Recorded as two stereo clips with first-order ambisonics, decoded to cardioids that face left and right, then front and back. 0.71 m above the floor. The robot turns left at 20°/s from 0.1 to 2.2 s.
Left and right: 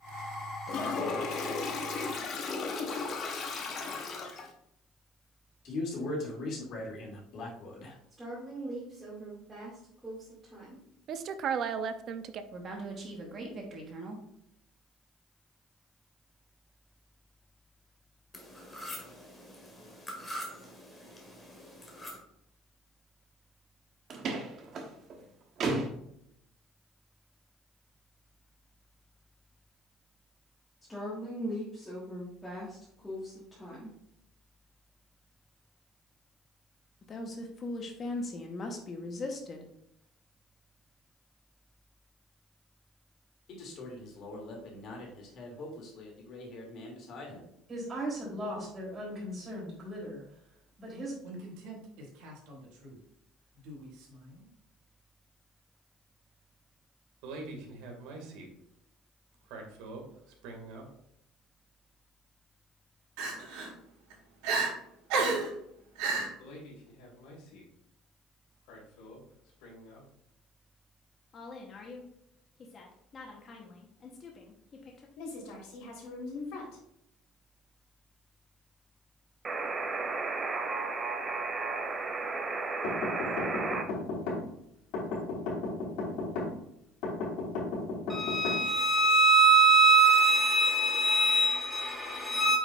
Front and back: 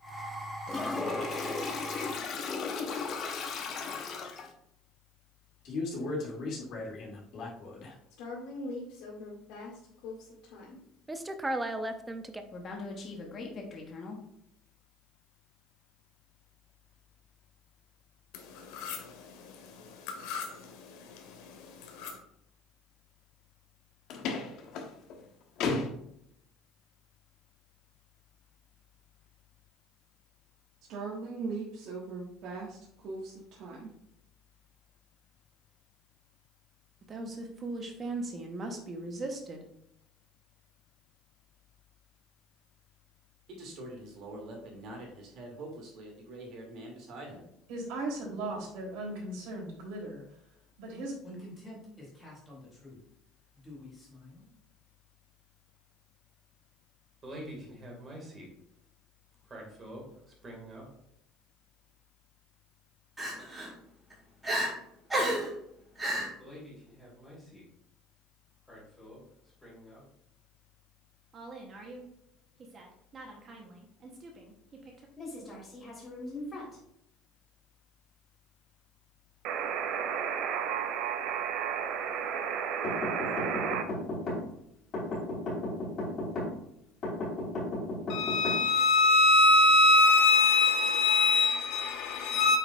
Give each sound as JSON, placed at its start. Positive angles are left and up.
{"t": 0.7, "sound": "a toilet flushing", "azimuth_deg": 70, "distance_m": 1.0}
{"t": 5.7, "sound": "a man speaking", "azimuth_deg": 45, "distance_m": 2.5}
{"t": 8.1, "sound": "a woman speaking", "azimuth_deg": -10, "distance_m": 2.0}
{"t": 11.1, "sound": "a woman speaking", "azimuth_deg": -105, "distance_m": 0.5}
{"t": 12.5, "sound": "a woman speaking", "azimuth_deg": -45, "distance_m": 1.3}
{"t": 18.3, "sound": "cutlery clinking", "azimuth_deg": 10, "distance_m": 1.5}
{"t": 24.1, "sound": "a door slam", "azimuth_deg": -35, "distance_m": 1.1}
{"t": 30.8, "sound": "a woman speaking", "azimuth_deg": 175, "distance_m": 1.6}
{"t": 37.0, "sound": "a woman speaking", "azimuth_deg": 135, "distance_m": 1.1}
{"t": 43.5, "sound": "a man speaking", "azimuth_deg": 140, "distance_m": 2.5}
{"t": 47.7, "sound": "a woman speaking", "azimuth_deg": -160, "distance_m": 3.5}
{"t": 51.2, "sound": "a man speaking", "azimuth_deg": -75, "distance_m": 3.5}
{"t": 57.2, "sound": "a man speaking", "azimuth_deg": -110, "distance_m": 2.5}
{"t": 63.2, "sound": "crying", "azimuth_deg": -100, "distance_m": 4.0}
{"t": 66.4, "sound": "a man speaking", "azimuth_deg": 80, "distance_m": 3.0}
{"t": 71.3, "sound": "a woman speaking", "azimuth_deg": 140, "distance_m": 1.0}
{"t": 75.2, "sound": "a woman speaking", "azimuth_deg": 75, "distance_m": 3.5}
{"t": 79.5, "sound": "a buzzer", "azimuth_deg": -160, "distance_m": 0.7}
{"t": 82.8, "sound": "knocking", "azimuth_deg": 60, "distance_m": 4.0}
{"t": 88.1, "sound": "a violin", "azimuth_deg": 5, "distance_m": 1.2}